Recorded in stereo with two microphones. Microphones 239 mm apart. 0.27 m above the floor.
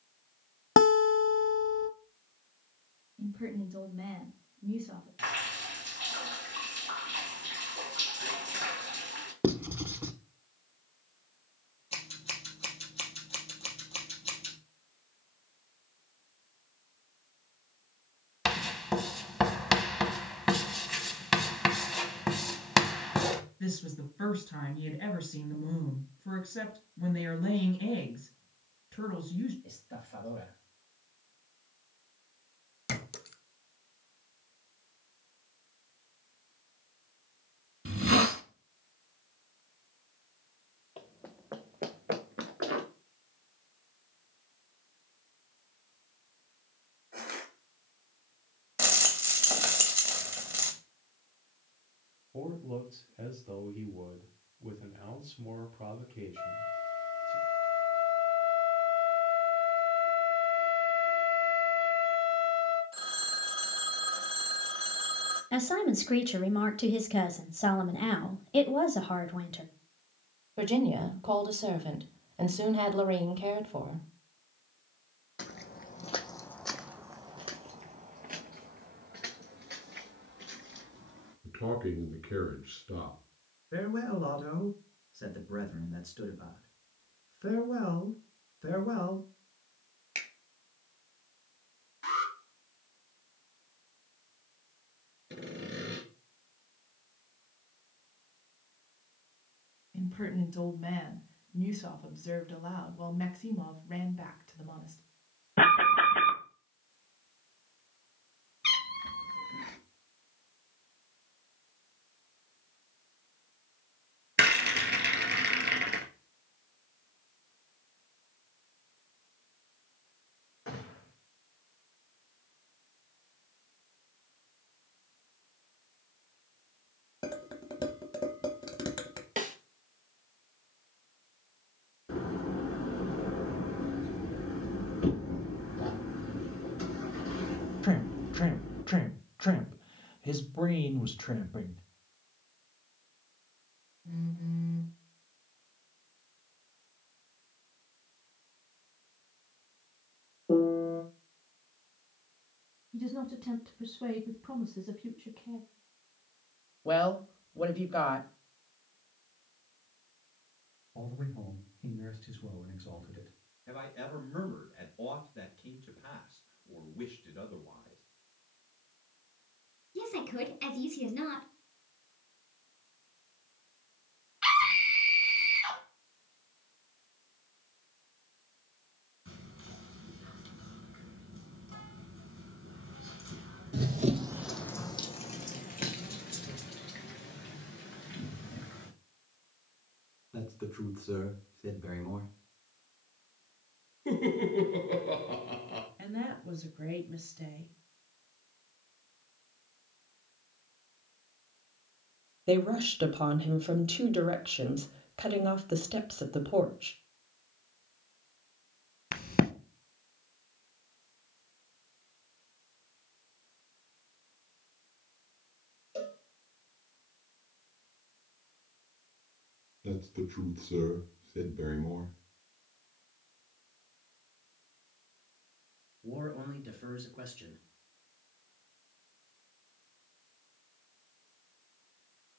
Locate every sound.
0.8 s a guitar: 55° left (ahead or behind), 0.7 m
3.2 s a woman speaking: 20° right (ahead or behind), 3.5 m
5.2 s dripping: 50° right (ahead or behind), 1.0 m
9.4 s writing: 10° right (ahead or behind), 0.6 m
11.9 s scissors: 25° left (ahead or behind), 2.5 m
18.4 s writing: centre (ahead or behind), 0.9 m
23.6 s a woman speaking: 55° left (ahead or behind), 4.5 m
29.6 s a man speaking: 60° left (ahead or behind), 4 m
32.9 s a clink: 45° left (ahead or behind), 0.6 m
37.9 s a hiss: 65° right (ahead or behind), 0.9 m
41.0 s running footsteps: 25° left (ahead or behind), 1.1 m; by 42.9 s 70° right (ahead or behind), 2 m
47.1 s crushing: 40° right (ahead or behind), 2.0 m
48.8 s a rattle: 10° right (ahead or behind), 1.0 m
52.3 s a man speaking: 30° right (ahead or behind), 1.5 m
56.4 s a flute: 20° right (ahead or behind), 3.5 m
62.9 s a phone ringing: 25° right (ahead or behind), 1.0 m
65.5 s a woman speaking: 25° left (ahead or behind), 1.1 m
70.6 s a woman speaking: 25° right (ahead or behind), 1.1 m
75.4 s footsteps: 55° left (ahead or behind), 0.7 m; by 81.3 s 50° right (ahead or behind), 2.5 m
81.4 s a man speaking: 55° right (ahead or behind), 3 m
83.7 s a man speaking: 60° left (ahead or behind), 2.5 m
90.2 s a finger snap: 30° right (ahead or behind), 1.5 m
92.0 s an alarm: 50° left (ahead or behind), 3 m
95.3 s sawing: 45° right (ahead or behind), 3 m
99.9 s a woman speaking: 30° left (ahead or behind), 2.5 m
105.6 s an alarm: 35° left (ahead or behind), 1.1 m
108.6 s a cat meowing: 45° left (ahead or behind), 0.9 m
114.4 s a rattle: 45° right (ahead or behind), 1.7 m
120.7 s a gunshot: 70° left (ahead or behind), 2.5 m
127.2 s dishes clattering: 20° left (ahead or behind), 1.1 m
129.4 s a snare drum: 35° right (ahead or behind), 0.9 m
132.1 s a door slam: 70° left (ahead or behind), 3 m
137.8 s a man speaking: 20° left (ahead or behind), 0.9 m
144.1 s a phone buzzing: 40° right (ahead or behind), 2.0 m
150.5 s a piano: 25° left (ahead or behind), 1.7 m
152.9 s a woman speaking: 5° right (ahead or behind), 1.6 m
156.8 s a woman speaking: 20° left (ahead or behind), 1.0 m
160.9 s a man speaking: 55° left (ahead or behind), 4 m
163.7 s a man speaking: 60° left (ahead or behind), 4 m
169.9 s a woman speaking: 50° left (ahead or behind), 2.5 m
174.4 s a scream: 5° right (ahead or behind), 1.8 m
179.2 s whispering: 60° right (ahead or behind), 3 m
183.7 s running footsteps: 50° right (ahead or behind), 0.6 m; by 188.9 s 55° left (ahead or behind), 3.5 m
190.3 s a man speaking: 10° left (ahead or behind), 3 m
194.1 s laughter: 45° left (ahead or behind), 1.9 m
196.0 s a woman speaking: 45° right (ahead or behind), 2 m
202.5 s a woman speaking: 25° right (ahead or behind), 1.0 m
209.1 s a crack: 40° left (ahead or behind), 0.5 m
215.9 s a cowbell: 25° right (ahead or behind), 2.5 m
219.8 s a man speaking: 30° right (ahead or behind), 4 m
226.0 s a man speaking: 40° right (ahead or behind), 3.5 m